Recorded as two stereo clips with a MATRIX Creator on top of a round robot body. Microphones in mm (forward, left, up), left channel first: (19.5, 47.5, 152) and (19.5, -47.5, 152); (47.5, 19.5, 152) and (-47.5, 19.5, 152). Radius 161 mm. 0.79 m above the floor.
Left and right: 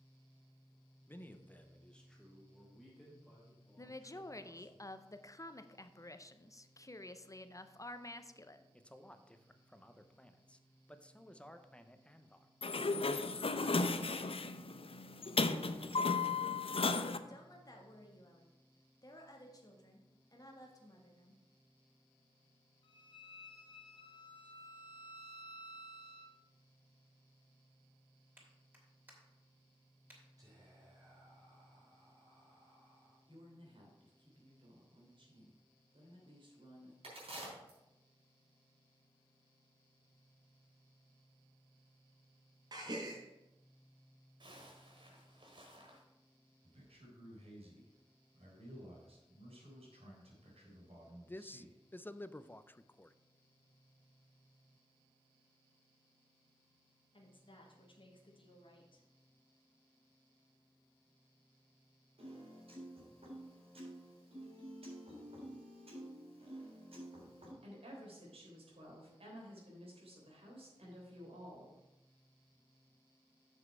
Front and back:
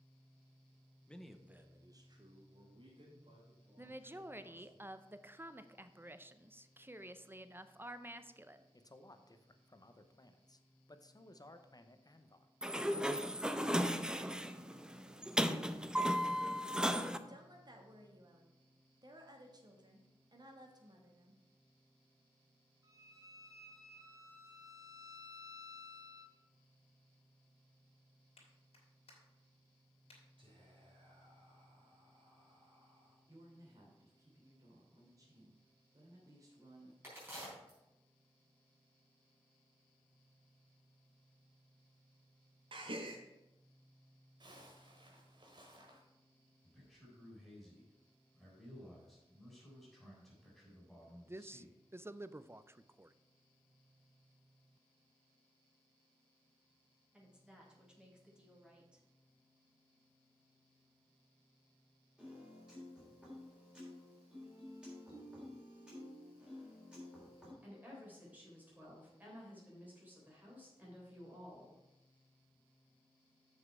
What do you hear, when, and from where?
1.1 s a man speaking: 60° left, 1.0 m; by 4.8 s 175° right, 3.5 m
3.8 s a woman speaking: 120° left, 0.7 m
8.7 s a man speaking: 15° left, 0.9 m
12.6 s a sliding door: 95° left, 0.6 m
17.3 s a woman speaking: 135° left, 1.8 m
22.8 s a violin: 125° left, 1.3 m
28.4 s a clap: 20° right, 3 m
30.4 s whispering: 140° right, 5 m
33.3 s a man speaking: 125° right, 3 m
37.0 s a crack: 110° right, 4 m
42.7 s a gasp: 140° right, 0.7 m
44.4 s a zipper: 135° right, 0.9 m
46.6 s a man speaking: 90° right, 4 m
51.3 s a man speaking: 140° left, 0.5 m
57.1 s a woman speaking: 100° left, 1.8 m
62.2 s a piano: 100° right, 4 m
67.6 s a woman speaking: 105° right, 3.5 m